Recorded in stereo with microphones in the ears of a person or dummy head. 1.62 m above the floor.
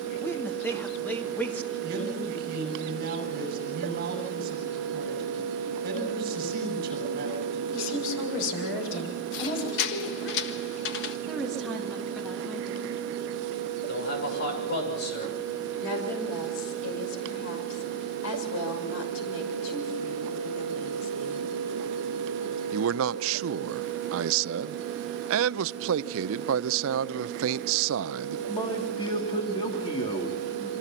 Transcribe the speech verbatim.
when they have laid waste. You seem so reserved and, and isn't there is time left for that, my dear. They'll have a hot run, sir. Nevertheless, it is perhaps as well not to make too free of the You were not sure, I said, and was placated by the sound of a faint sigh. My dear Pinocchio,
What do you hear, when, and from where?
0.2 s a man speaking: 10° left (ahead or behind), 1.6 m; by 1.7 s 5° left (ahead or behind), 2.5 m
1.8 s a man speaking: 50° right (ahead or behind), 8 m
7.7 s a woman speaking: 80° left, 7.5 m
9.3 s a squeak: 70° left (ahead or behind), 1.5 m
11.3 s a woman speaking: centre (ahead or behind), 3 m
13.9 s a man speaking: 50° left (ahead or behind), 7 m
15.8 s a woman speaking: 75° left (ahead or behind), 6 m
22.7 s a man speaking: 80° right, 0.7 m
28.5 s a man speaking: 20° left (ahead or behind), 3 m